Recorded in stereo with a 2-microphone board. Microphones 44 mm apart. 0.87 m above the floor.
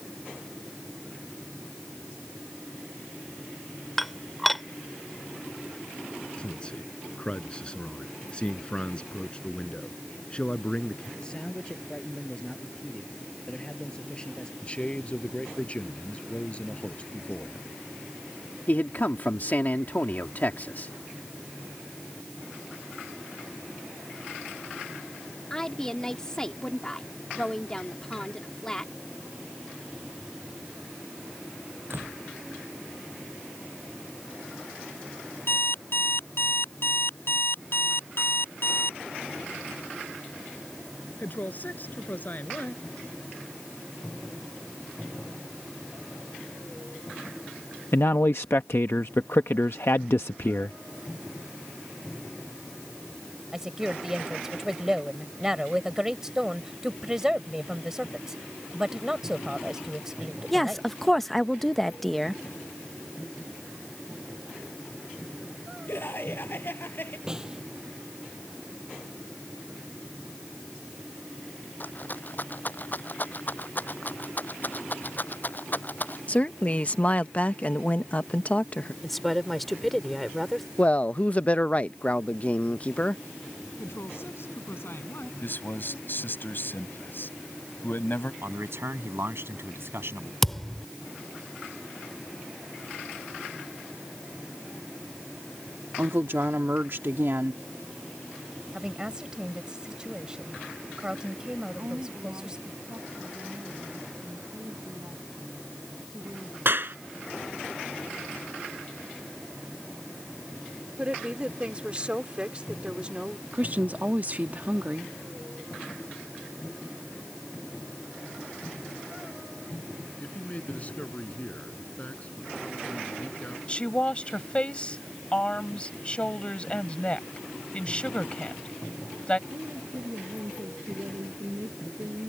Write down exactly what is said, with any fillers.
Excellency, Critus has arrived. Seeing Franz approach the window, shall I bring the cat? The sound which had frightened them was not repeated, but it had been sufficient as... The shades of the great Virginians rose in a host before him. He had come from San Antonio, Texas. I'd be a nice sight, wouldn't I? Rowing down the pond in a flat. Control six for Procyon one. And not only spectators, but cricketers had disappeared. I secured the entrance, which was low and narrow, with a great stone to preserve me from the serpents, but not so far as to exclude. Yes, of course, I will do that, dear. Certainly, he smiled back and went up and talked to her. In spite of my stupidity, I rather... Well, who's a better right, growled the gamekeeper. Control six, this was Sister Simplice, who had never... On the return, he launched into a discussion of... Uncle John emerged again. Having ascertained its situation, Carlton came out of those closer... Could it be that things were so fixed that there was no... Christians always feed the hungry. If you made the discovery here, facts would leak out... She washed her face, arms, shoulders, and neck in sugar candy. That...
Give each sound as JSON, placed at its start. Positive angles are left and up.
{"t": 4.0, "sound": "dishes clattering", "side_deg": 5}
{"t": 6.4, "sound": "a man speaking", "side_deg": 25}
{"t": 11.2, "sound": "a man speaking", "side_deg": 20}
{"t": 14.6, "sound": "a man speaking", "side_deg": 30}
{"t": 18.7, "sound": "a man speaking", "side_deg": 45}
{"t": 25.5, "sound": "a woman speaking", "side_deg": 15}
{"t": 31.9, "sound": "a door slam", "side_deg": -55}
{"t": 35.5, "sound": "an alarm clock", "side_deg": 60}
{"t": 41.2, "sound": "a woman speaking", "side_deg": 45}
{"t": 47.9, "sound": "a man speaking", "side_deg": 65}
{"t": 53.5, "sound": "a woman speaking", "side_deg": -10}
{"t": 60.5, "sound": "a woman speaking", "side_deg": 5}
{"t": 65.9, "sound": "laughter", "side_deg": 55}
{"t": 67.3, "sound": "a snare drum", "side_deg": -15}
{"t": 71.8, "sound": "a rattle", "side_deg": 45}
{"t": 76.3, "sound": "a woman speaking", "side_deg": 35}
{"t": 79.0, "sound": "a woman speaking", "side_deg": 5}
{"t": 80.8, "sound": "a man speaking", "side_deg": 30}
{"t": 83.8, "sound": "a woman speaking", "side_deg": 65}
{"t": 85.4, "sound": "a man speaking", "side_deg": 50}
{"t": 88.4, "sound": "a man speaking", "side_deg": -70}
{"t": 90.4, "sound": "a thud", "side_deg": 5}
{"t": 96.0, "sound": "a woman speaking", "side_deg": -60}
{"t": 98.7, "sound": "a woman speaking", "side_deg": -20}
{"t": 101.6, "sound": "a woman speaking", "side_deg": -80}
{"t": 106.7, "sound": "a clap", "side_deg": -55}
{"t": 111.0, "sound": "a woman speaking", "side_deg": -25}
{"t": 113.5, "sound": "a woman speaking", "side_deg": -40}
{"t": 120.2, "sound": "a man speaking", "side_deg": 35}
{"t": 123.7, "sound": "a woman speaking", "side_deg": 25}
{"t": 129.5, "sound": "a woman speaking", "side_deg": -85}